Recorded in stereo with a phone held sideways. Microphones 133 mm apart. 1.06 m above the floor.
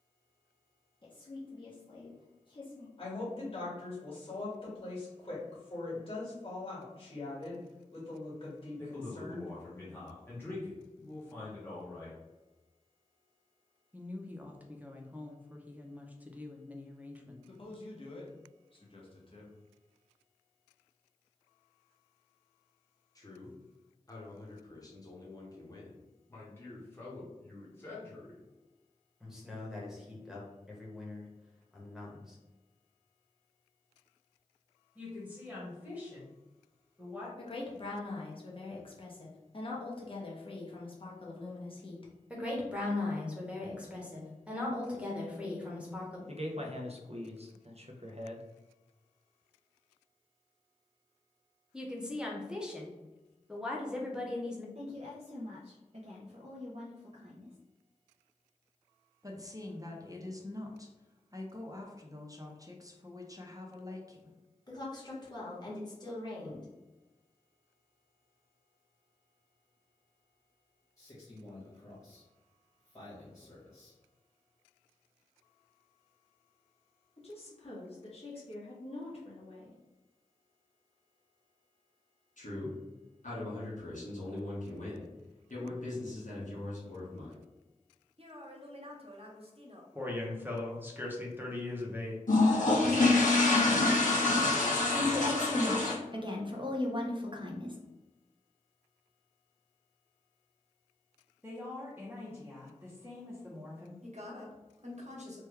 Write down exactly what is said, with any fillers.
It's sweet to be a slave. Kiss me. I hope the doctors will sew up the place quick, for it does fall out, she added, with a look of deep Pick concern. Pick a little water, Minha, and drink it. We'll find it all right. He knew he ought to be going home, for he had much to do and many arrangements. Suppose you do it, suggested Tim. True. Out of a hundred persons, only one can win. My dear fellow, you exaggerate. From snow that is heaped up every winter on the mountains. You can see I'm fishing. The what? Her great brown eyes were very expressive, and not altogether free from a sparkle of luminous heat. Her great brown eyes were very expressive, and not altogether free from a sparkle. She gave my hand a squeeze, and shook her head. You can see I'm fishing. But why does everybody in these... Thank you ever so much, again, for all your wonderful kindness. But seeing that it is not, I go after those objects for which I have a liking. The clock struck twelve, and it still rained. Sixty-one across. Filing service. I just supposed that Shakespeare had not run away. True. Out of a hundred persons, only one can win. Yet what business is that of yours or of mine? Here are Illuminato and Agostino. Poor young fellow, scarcely thirty years of age. Again, for all your wonderful kindness. They are, in idea, the same as the Morphin. He got up, unconscious of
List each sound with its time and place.
1.0 s a woman speaking: 35° left (ahead or behind), 0.7 m
3.0 s a woman speaking: 40° left (ahead or behind), 1.7 m
8.8 s a man speaking: 15° left (ahead or behind), 0.8 m
13.9 s a woman speaking: 10° right (ahead or behind), 0.5 m
17.5 s a man speaking: 40° left (ahead or behind), 1.0 m
23.1 s a man speaking: 25° left (ahead or behind), 0.8 m
26.3 s a man speaking: 20° left (ahead or behind), 1.1 m
29.2 s a man speaking: 5° right (ahead or behind), 1.0 m
35.0 s a woman speaking: 5° right (ahead or behind), 1.2 m
37.4 s a woman speaking: 40° left (ahead or behind), 0.9 m
42.3 s a woman speaking: 10° right (ahead or behind), 1.0 m
46.3 s a man speaking: 50° right (ahead or behind), 0.5 m
51.7 s a woman speaking: 5° right (ahead or behind), 0.6 m
54.8 s a woman speaking: 50° right (ahead or behind), 0.5 m
59.2 s a woman speaking: 25° right (ahead or behind), 0.6 m
64.7 s a woman speaking: 30° left (ahead or behind), 1.2 m
71.0 s a man speaking: 25° left (ahead or behind), 1.3 m
77.2 s a woman speaking: 45° left (ahead or behind), 1.3 m
82.4 s a man speaking: 65° left (ahead or behind), 1.6 m
88.2 s a woman speaking: 45° right (ahead or behind), 0.8 m
90.0 s a man speaking: 15° right (ahead or behind), 0.7 m
92.3 s a toilet flushing: 70° left (ahead or behind), 1.5 m
94.9 s a woman speaking: 35° right (ahead or behind), 0.6 m
101.4 s a woman speaking: 15° right (ahead or behind), 0.7 m
104.0 s a woman speaking: 60° right (ahead or behind), 1.0 m